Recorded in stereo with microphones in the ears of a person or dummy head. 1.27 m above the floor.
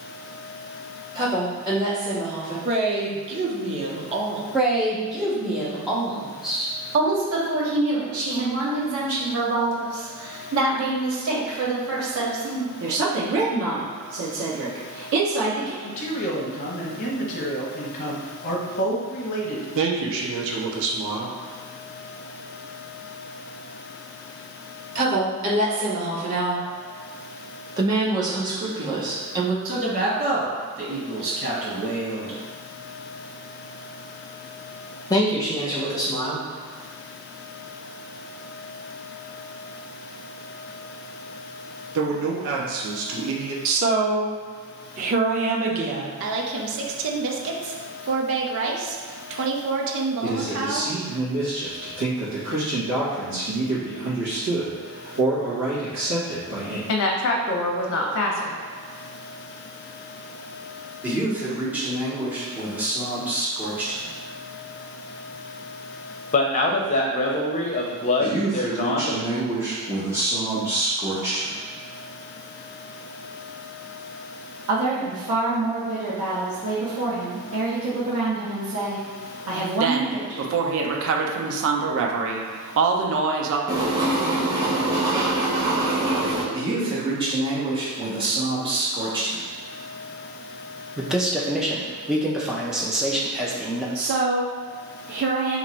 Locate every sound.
1.1 s a woman speaking: 20° right (ahead or behind), 1.1 m
2.6 s a man speaking: 30° right (ahead or behind), 0.6 m
4.5 s a man speaking: centre (ahead or behind), 0.7 m
6.9 s a woman speaking: 85° right, 1.7 m
12.8 s a woman speaking: 70° right (ahead or behind), 1.0 m
15.8 s a man speaking: 50° left (ahead or behind), 1.0 m
19.8 s a man speaking: 70° right (ahead or behind), 0.9 m
24.9 s a woman speaking: 50° right (ahead or behind), 1.7 m
27.8 s a woman speaking: 20° right (ahead or behind), 0.7 m
29.6 s a man speaking: 50° right (ahead or behind), 1.9 m
35.1 s a man speaking: 20° left (ahead or behind), 1.0 m
42.0 s a man speaking: 70° right (ahead or behind), 0.9 m
43.6 s a woman speaking: 40° right (ahead or behind), 0.7 m
46.2 s a woman speaking: 55° right (ahead or behind), 0.6 m
50.2 s a man speaking: 70° right (ahead or behind), 1.3 m
56.9 s a woman speaking: 65° left (ahead or behind), 0.7 m
61.0 s a man speaking: 5° right (ahead or behind), 1.1 m
66.3 s a man speaking: 40° left (ahead or behind), 0.7 m
68.2 s a man speaking: 10° right (ahead or behind), 0.8 m
74.7 s a woman speaking: 85° right, 1.1 m
79.8 s a woman speaking: 70° right (ahead or behind), 0.7 m
83.7 s writing: 20° right (ahead or behind), 0.8 m
86.5 s a man speaking: 25° right (ahead or behind), 0.9 m
91.0 s a man speaking: centre (ahead or behind), 0.5 m
94.0 s a woman speaking: 45° right (ahead or behind), 0.7 m